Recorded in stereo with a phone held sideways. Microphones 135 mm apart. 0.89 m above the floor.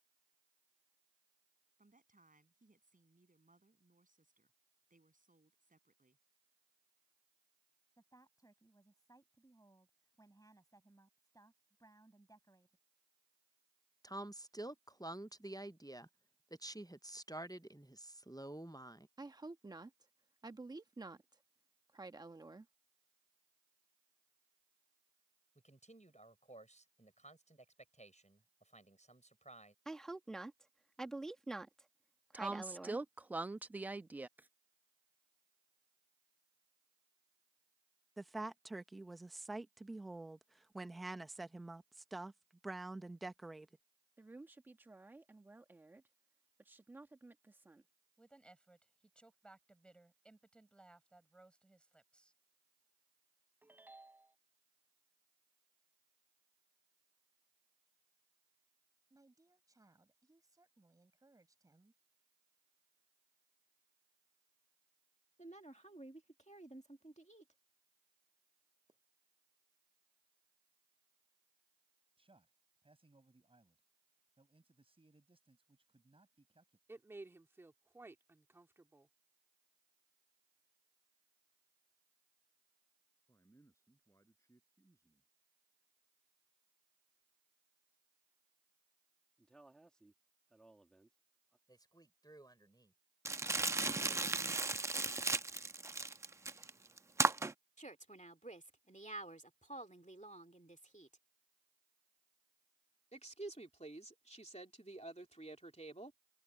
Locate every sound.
1.8 s a woman speaking: 85° right
8.0 s a woman speaking: 25° left (ahead or behind)
14.0 s a woman speaking: 30° left (ahead or behind)
19.2 s a woman speaking: 30° right (ahead or behind)
25.6 s a man speaking: 60° left (ahead or behind)
29.9 s a woman speaking: 5° left (ahead or behind)
32.3 s a woman speaking: 10° right (ahead or behind)
34.4 s a drawer: 15° right (ahead or behind)
38.2 s a woman speaking: centre (ahead or behind)
44.2 s a woman speaking: 15° right (ahead or behind)
48.2 s a woman speaking: 5° left (ahead or behind)
53.6 s a ringtone: 15° right (ahead or behind)
59.1 s a woman speaking: 25° right (ahead or behind)
65.4 s a woman speaking: 60° left (ahead or behind)
68.9 s a pop: 35° right (ahead or behind)
72.2 s a man speaking: 45° right (ahead or behind)
76.9 s a woman speaking: 20° right (ahead or behind)
83.3 s a man speaking: 20° left (ahead or behind)
89.4 s a man speaking: 5° left (ahead or behind)
91.7 s a man speaking: 30° left (ahead or behind)
93.2 s crumpling: 20° right (ahead or behind)
97.8 s a woman speaking: 65° left (ahead or behind)
103.1 s a woman speaking: 55° left (ahead or behind)